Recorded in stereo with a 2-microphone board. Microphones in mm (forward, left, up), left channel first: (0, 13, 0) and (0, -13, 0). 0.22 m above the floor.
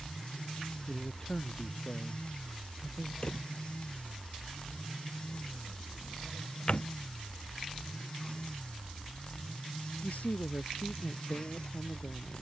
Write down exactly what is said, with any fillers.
It'll return to these frames. You see, with her feet in bed on the ground.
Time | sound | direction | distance
0.9 | a man speaking | 25° left (ahead or behind) | ?
3.2 | a drawer | 35° left (ahead or behind) | ?
10.0 | a woman speaking | 75° left (ahead or behind) | ?